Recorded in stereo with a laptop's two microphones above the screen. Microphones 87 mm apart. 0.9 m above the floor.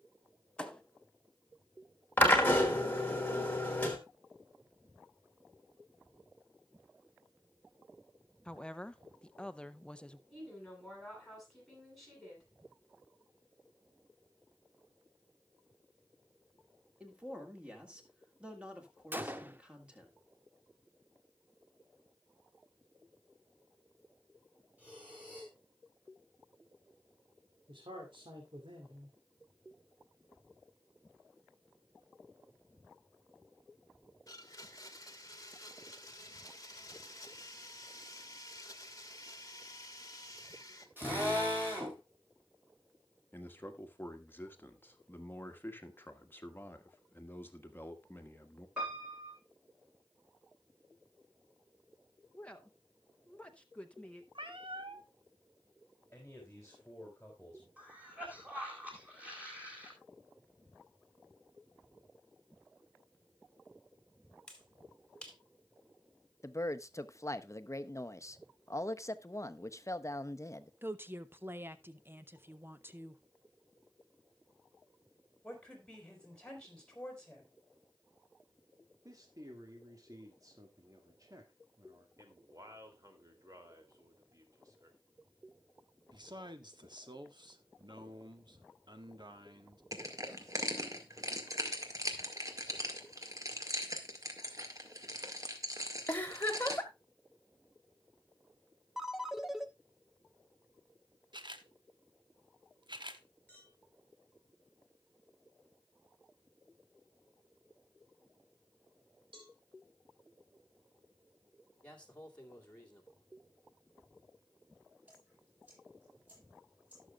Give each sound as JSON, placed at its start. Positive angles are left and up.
{"t": 0.6, "sound": "a thud", "side_deg": 10, "distance_m": 0.8}
{"t": 2.2, "sound": "a drill", "side_deg": 20, "distance_m": 1.4}
{"t": 8.4, "sound": "a woman speaking", "side_deg": 10, "distance_m": 0.6}
{"t": 10.3, "sound": "a woman speaking", "side_deg": 0, "distance_m": 8.5}
{"t": 17.0, "sound": "a man speaking", "side_deg": -15, "distance_m": 1.9}
{"t": 19.1, "sound": "a gunshot", "side_deg": -20, "distance_m": 0.8}
{"t": 24.8, "sound": "breathing", "side_deg": -15, "distance_m": 5.0}
{"t": 27.7, "sound": "a man speaking", "side_deg": -75, "distance_m": 3.0}
{"t": 34.3, "sound": "a blender", "side_deg": 40, "distance_m": 1.4}
{"t": 41.0, "sound": "a drill", "side_deg": -25, "distance_m": 4.5}
{"t": 43.3, "sound": "a man speaking", "side_deg": 25, "distance_m": 1.5}
{"t": 48.8, "sound": "a piano", "side_deg": -10, "distance_m": 10.0}
{"t": 52.3, "sound": "a woman speaking", "side_deg": 15, "distance_m": 0.8}
{"t": 54.4, "sound": "a cat meowing", "side_deg": -80, "distance_m": 1.2}
{"t": 56.1, "sound": "a man speaking", "side_deg": 20, "distance_m": 3.5}
{"t": 57.8, "sound": "a cough", "side_deg": -15, "distance_m": 4.5}
{"t": 64.5, "sound": "a finger snap", "side_deg": 5, "distance_m": 2.0}
{"t": 66.4, "sound": "a man speaking", "side_deg": 35, "distance_m": 0.8}
{"t": 70.8, "sound": "a woman speaking", "side_deg": -25, "distance_m": 0.5}
{"t": 75.4, "sound": "a woman speaking", "side_deg": 10, "distance_m": 4.5}
{"t": 79.0, "sound": "a man speaking", "side_deg": -45, "distance_m": 2.0}
{"t": 82.2, "sound": "a man speaking", "side_deg": -40, "distance_m": 3.0}
{"t": 86.1, "sound": "a man speaking", "side_deg": -60, "distance_m": 1.5}
{"t": 89.9, "sound": "crushing", "side_deg": -40, "distance_m": 1.9}
{"t": 96.1, "sound": "a giggle", "side_deg": 25, "distance_m": 1.7}
{"t": 99.0, "sound": "a ringtone", "side_deg": -5, "distance_m": 1.3}
{"t": 101.3, "sound": "a camera shutter", "side_deg": -65, "distance_m": 0.9}
{"t": 103.5, "sound": "a clink", "side_deg": 15, "distance_m": 7.5}
{"t": 109.3, "sound": "a cowbell", "side_deg": -80, "distance_m": 2.5}
{"t": 111.8, "sound": "a man speaking", "side_deg": 15, "distance_m": 2.5}
{"t": 115.1, "sound": "dripping", "side_deg": -15, "distance_m": 8.5}